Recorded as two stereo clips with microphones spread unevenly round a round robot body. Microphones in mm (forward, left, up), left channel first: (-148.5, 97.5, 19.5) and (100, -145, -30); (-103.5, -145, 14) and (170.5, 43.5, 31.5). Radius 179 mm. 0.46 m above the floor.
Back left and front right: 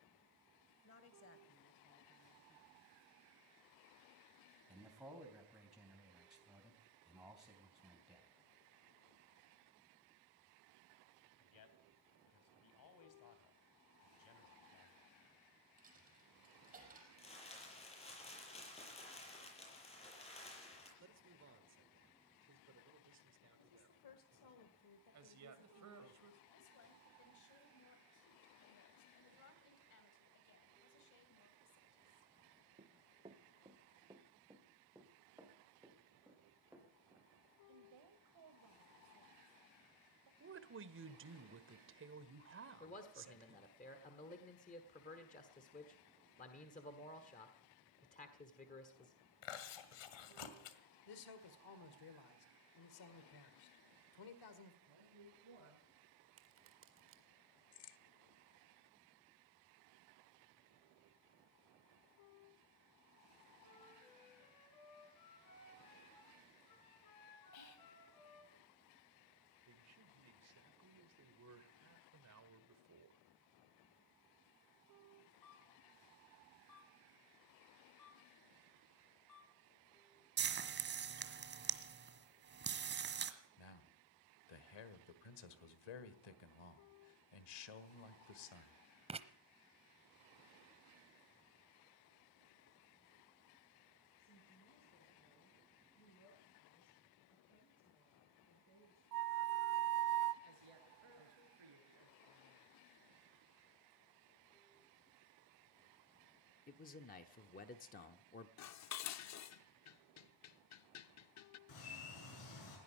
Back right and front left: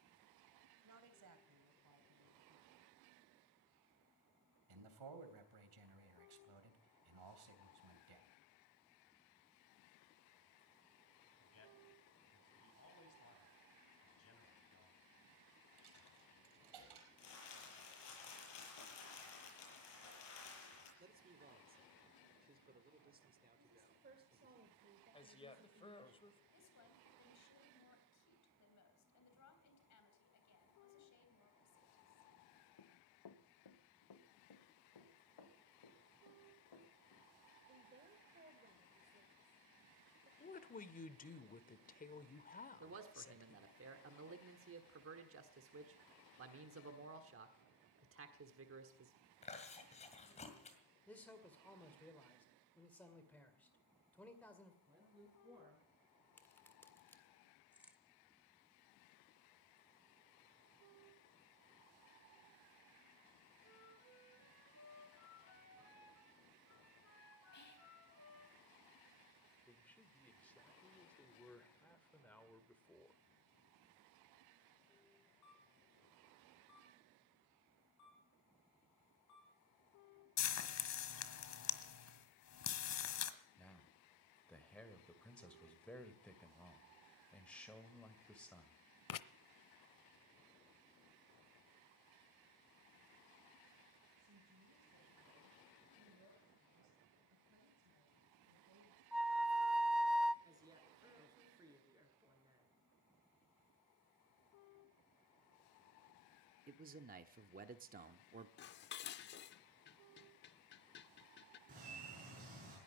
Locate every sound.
0.8 s a woman speaking: 75° left, 1.9 m
4.7 s a man speaking: 40° left, 3 m
11.4 s a man speaking: 165° left, 3.5 m
15.8 s a dropped coin: 25° left, 5.5 m
17.2 s crumpling: 150° right, 7.5 m
21.0 s a man speaking: 20° right, 1.7 m
23.6 s a woman speaking: 100° left, 1.5 m
25.1 s a woman speaking: 75° right, 2.5 m
26.5 s a woman speaking: 175° left, 3.5 m
32.8 s running footsteps: 115° right, 1.6 m; by 37.3 s 130° right, 6 m
37.7 s a woman speaking: 25° right, 1.7 m
40.4 s a woman speaking: 85° right, 1.3 m
42.8 s a man speaking: 65° left, 1.5 m
49.4 s chewing: 145° left, 2 m
51.1 s a man speaking: 130° left, 2 m
54.9 s a woman speaking: 45° right, 6 m
56.4 s a crack: 65° right, 1.8 m
57.7 s a crack: 120° left, 0.9 m
63.6 s a flute: 160° left, 5.5 m
67.5 s whispering: 155° left, 3.5 m
69.7 s a man speaking: 65° right, 1.7 m
75.4 s a camera shutter: 165° left, 5.5 m
80.4 s frying: 105° right, 1.6 m
83.6 s a man speaking: 130° left, 1.8 m
89.1 s writing: 120° right, 0.9 m
94.2 s a woman speaking: 85° left, 8.5 m
99.1 s a flute: 55° right, 1.0 m
100.4 s a woman speaking: 45° right, 6.5 m
106.7 s a man speaking: 75° left, 0.8 m
108.6 s dishes clattering: 170° left, 0.6 m
111.7 s a bird: 105° left, 7 m